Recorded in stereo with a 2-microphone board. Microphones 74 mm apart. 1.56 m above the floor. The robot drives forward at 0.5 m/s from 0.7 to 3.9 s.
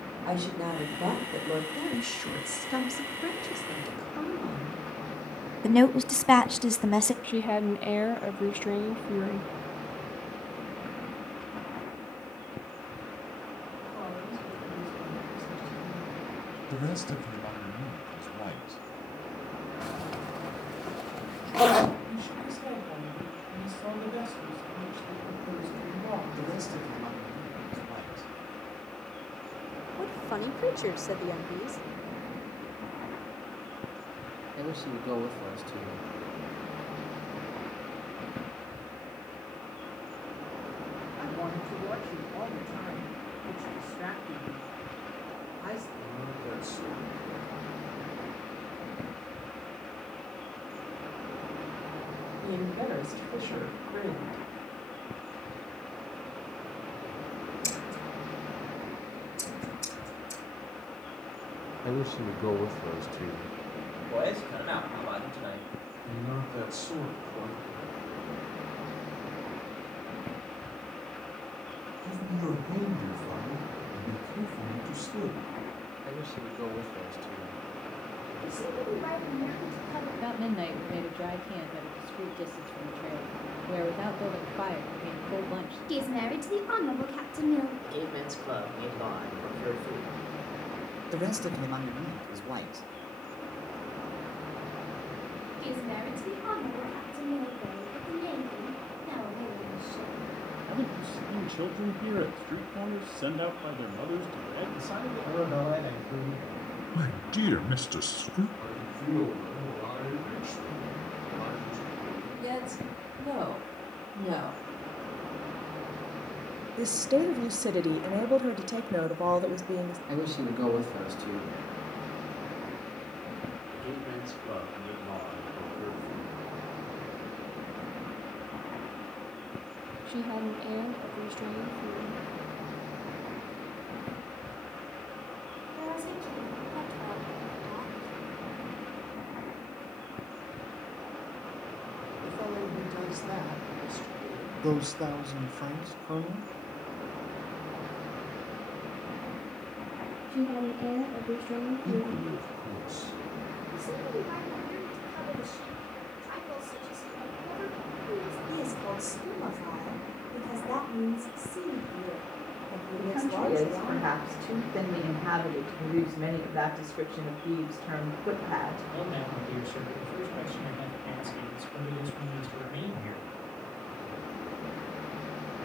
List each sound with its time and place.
0.2 s a woman speaking: 70° right (ahead or behind), 3 m; by 1.6 s 80° right, 3 m
1.7 s a woman speaking: 10° left (ahead or behind), 1.8 m; by 4.7 s 5° left (ahead or behind), 3 m
5.6 s a woman speaking: 5° left (ahead or behind), 0.6 m
7.2 s a woman speaking: 20° left (ahead or behind), 0.5 m
13.9 s a woman speaking: 15° right (ahead or behind), 7.5 m
16.7 s a man speaking: 45° left (ahead or behind), 1.1 m
19.8 s a zipper: centre (ahead or behind), 1.4 m
22.1 s a woman speaking: 65° right (ahead or behind), 5.5 m
26.4 s a man speaking: 50° right (ahead or behind), 4.5 m
30.0 s a woman speaking: 45° left (ahead or behind), 0.5 m
34.6 s a man speaking: 65° right (ahead or behind), 1.4 m
41.2 s a woman speaking: 5° right (ahead or behind), 1.7 m
46.0 s a man speaking: 30° right (ahead or behind), 2.5 m
52.4 s a woman speaking: 65° right (ahead or behind), 4 m
57.6 s scissors: 35° left (ahead or behind), 4 m
61.8 s a man speaking: 50° left (ahead or behind), 0.6 m
64.1 s a man speaking: 35° right (ahead or behind), 5.5 m
66.0 s a man speaking: 40° right (ahead or behind), 4 m
72.0 s a man speaking: 55° right (ahead or behind), 3 m
76.0 s a man speaking: 50° right (ahead or behind), 1.7 m
78.4 s a woman speaking: 25° left (ahead or behind), 2.5 m
80.2 s a woman speaking: 15° right (ahead or behind), 0.7 m
85.9 s a woman speaking: centre (ahead or behind), 1.4 m
87.8 s a man speaking: 65° right (ahead or behind), 3.5 m
91.1 s a man speaking: 55° right (ahead or behind), 1.3 m
95.6 s a woman speaking: 20° right (ahead or behind), 5 m
100.7 s a man speaking: 75° right (ahead or behind), 0.7 m
104.7 s a man speaking: 35° right (ahead or behind), 4 m
106.9 s a man speaking: 50° left (ahead or behind), 1.4 m
108.6 s a man speaking: 20° left (ahead or behind), 4.5 m
112.4 s a woman speaking: 70° right (ahead or behind), 3 m
116.8 s a woman speaking: 60° right (ahead or behind), 1.0 m
120.1 s a man speaking: 70° right (ahead or behind), 3 m
123.7 s a man speaking: 20° right (ahead or behind), 4.5 m
130.1 s a woman speaking: 85° right, 0.9 m
135.8 s a woman speaking: 85° right, 7 m
142.2 s a woman speaking: 75° right (ahead or behind), 2.5 m
144.6 s a man speaking: 60° right (ahead or behind), 1.0 m
150.3 s a woman speaking: 25° right (ahead or behind), 2.5 m
151.8 s a man speaking: 50° right (ahead or behind), 0.9 m
153.7 s a woman speaking: 70° right (ahead or behind), 3.5 m
158.5 s a woman speaking: 40° left (ahead or behind), 4.5 m
163.0 s a woman speaking: 65° right (ahead or behind), 2 m
168.9 s a man speaking: 25° right (ahead or behind), 6.5 m